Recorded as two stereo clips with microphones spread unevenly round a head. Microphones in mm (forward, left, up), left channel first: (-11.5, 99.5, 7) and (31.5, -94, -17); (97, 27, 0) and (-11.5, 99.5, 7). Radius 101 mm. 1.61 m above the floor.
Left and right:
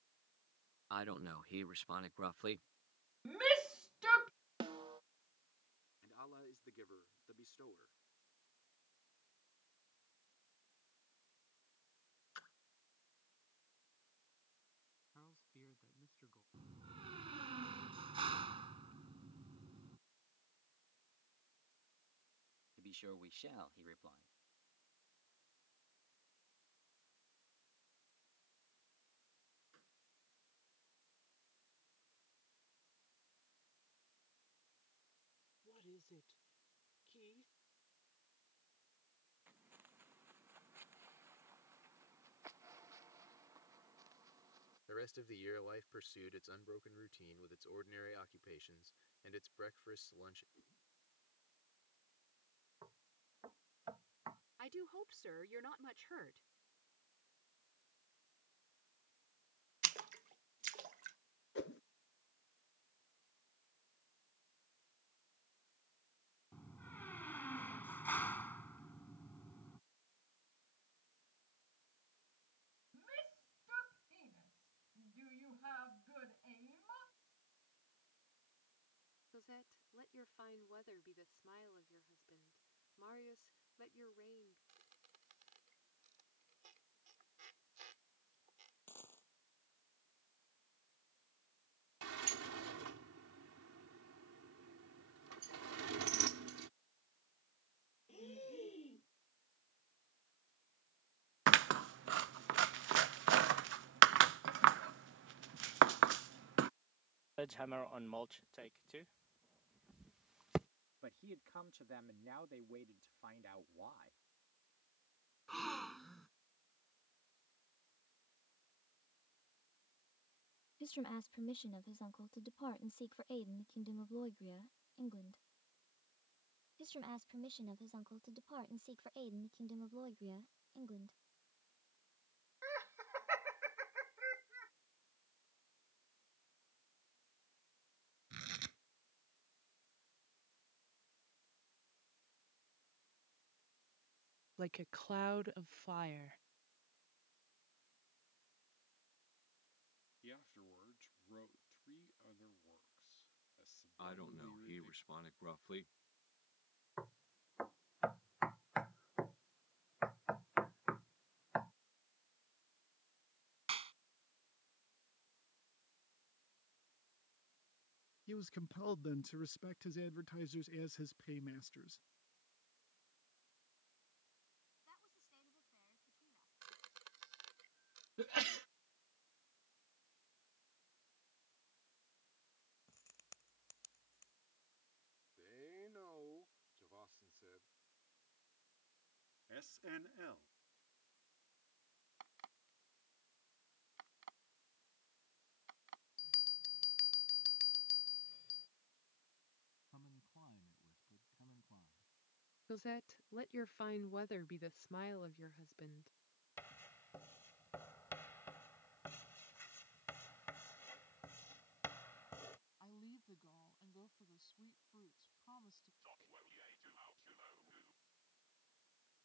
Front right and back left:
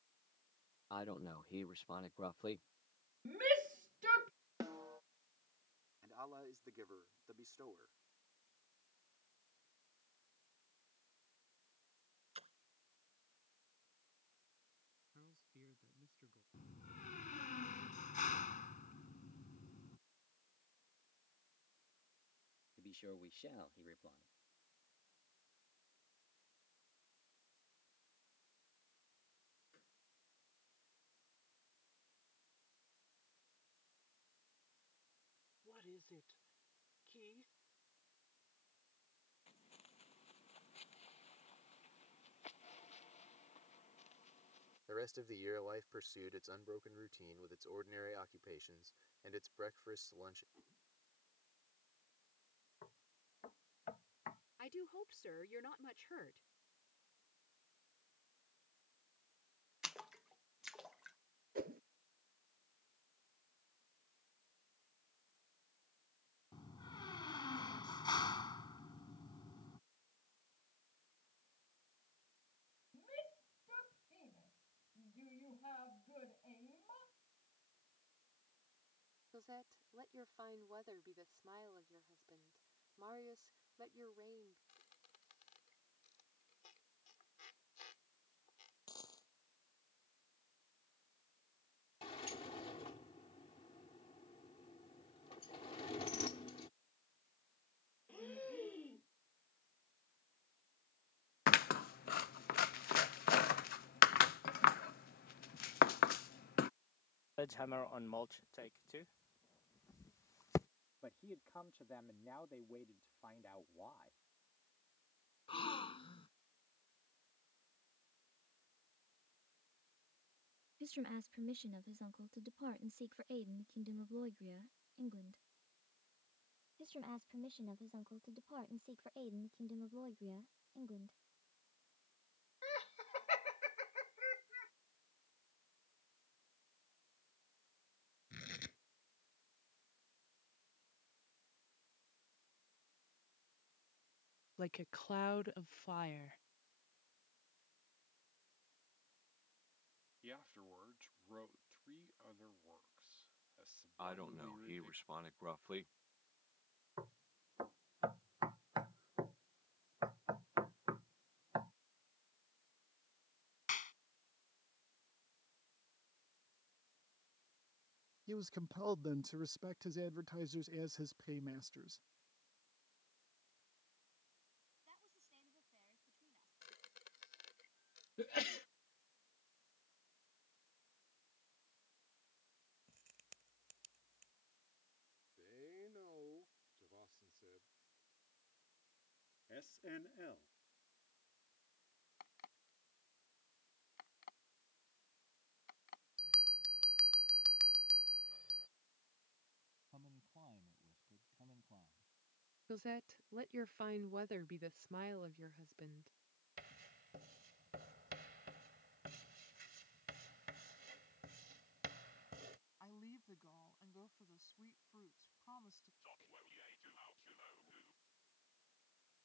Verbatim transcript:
I don't know, he responded gruffly. Mister And Allah is the giver, the bestower. Charles feared that Mister Gold... To be sure we shall, he replied. What is it, Keith? The rest of the year, life pursued its unbroken routine with its ordinary occupations and its breakfast, lunch... I do hope, sir, you're not much hurt. Mister Penis, do you have good aim? Cosette, let your fine weather be the smile of your husband. Marius, let your rain... Sledgehammer on mulch, take two. But he had come to them, and now they waited to find out why. Tristram asked permission of his uncle to depart and seek for aid in the kingdom of Loegria, England. Tristram asked permission of his uncle to depart and seek for aid in the kingdom of Loegria, England. Like a cloud of fire. He afterwards wrote three other works. I don't know, he responded gruffly. He was compelled then to respect his advertisers as his paymasters. That was the state of affairs between us. They know, Javastin said. S N L. Come and climb, it whispered. Come and climb. Cosette, let your fine weather be the smile of your husband. I leave the gall and go for the sweet fruits promised to...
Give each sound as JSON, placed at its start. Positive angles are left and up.
{"t": 0.9, "sound": "a man speaking", "azimuth_deg": -105}
{"t": 3.2, "sound": "a shout", "azimuth_deg": -165}
{"t": 4.6, "sound": "a snare drum", "azimuth_deg": -145}
{"t": 6.0, "sound": "a man speaking", "azimuth_deg": 80}
{"t": 12.3, "sound": "a splash", "azimuth_deg": 110}
{"t": 15.1, "sound": "a man speaking", "azimuth_deg": -175}
{"t": 16.5, "sound": "a door slam", "azimuth_deg": -10}
{"t": 22.8, "sound": "a man speaking", "azimuth_deg": -85}
{"t": 29.7, "sound": "a gunshot", "azimuth_deg": -55}
{"t": 35.6, "sound": "a woman speaking", "azimuth_deg": 45}
{"t": 39.5, "sound": "footsteps", "azimuth_deg": 5}
{"t": 44.9, "sound": "a man speaking", "azimuth_deg": 85}
{"t": 50.5, "sound": "a whoosh", "azimuth_deg": 70}
{"t": 52.8, "sound": "knocking", "azimuth_deg": -10}
{"t": 54.6, "sound": "a woman speaking", "azimuth_deg": -50}
{"t": 59.8, "sound": "a splash", "azimuth_deg": -125}
{"t": 61.5, "sound": "a whoosh", "azimuth_deg": 140}
{"t": 66.5, "sound": "a door slam", "azimuth_deg": 20}
{"t": 72.9, "sound": "a shout", "azimuth_deg": -100}
{"t": 79.3, "sound": "a woman speaking", "azimuth_deg": 90}
{"t": 84.7, "sound": "a squeak", "azimuth_deg": -25}
{"t": 88.9, "sound": "a dropped coin", "azimuth_deg": 25}
{"t": 92.0, "sound": "a sliding door", "azimuth_deg": -100}
{"t": 98.1, "sound": "breathing", "azimuth_deg": 45}
{"t": 101.5, "sound": "scissors", "azimuth_deg": -45}
{"t": 107.4, "sound": "hammering", "azimuth_deg": 20}
{"t": 111.0, "sound": "a man speaking", "azimuth_deg": -115}
{"t": 115.5, "sound": "a gasp", "azimuth_deg": 15}
{"t": 120.8, "sound": "a woman speaking", "azimuth_deg": 170}
{"t": 126.8, "sound": "a woman speaking", "azimuth_deg": -145}
{"t": 132.6, "sound": "laughter", "azimuth_deg": 0}
{"t": 138.3, "sound": "tearing paper", "azimuth_deg": -85}
{"t": 144.6, "sound": "a woman speaking", "azimuth_deg": -30}
{"t": 150.2, "sound": "a man speaking", "azimuth_deg": 65}
{"t": 154.0, "sound": "a man speaking", "azimuth_deg": 70}
{"t": 157.0, "sound": "knocking", "azimuth_deg": 180}
{"t": 163.7, "sound": "a clap", "azimuth_deg": -15}
{"t": 168.3, "sound": "a man speaking", "azimuth_deg": 85}
{"t": 174.9, "sound": "a woman speaking", "azimuth_deg": 110}
{"t": 176.6, "sound": "a squeak", "azimuth_deg": -70}
{"t": 178.2, "sound": "a sneeze", "azimuth_deg": -65}
{"t": 182.9, "sound": "a crack", "azimuth_deg": 175}
{"t": 185.4, "sound": "a man speaking", "azimuth_deg": -160}
{"t": 189.5, "sound": "a man speaking", "azimuth_deg": -80}
{"t": 192.2, "sound": "an alarm clock", "azimuth_deg": -45}
{"t": 196.2, "sound": "a bell", "azimuth_deg": 65}
{"t": 199.9, "sound": "a man speaking", "azimuth_deg": 115}
{"t": 202.7, "sound": "a woman speaking", "azimuth_deg": 150}
{"t": 206.6, "sound": "writing", "azimuth_deg": 180}
{"t": 212.8, "sound": "a woman speaking", "azimuth_deg": 35}
{"t": 216.0, "sound": "whispering", "azimuth_deg": -10}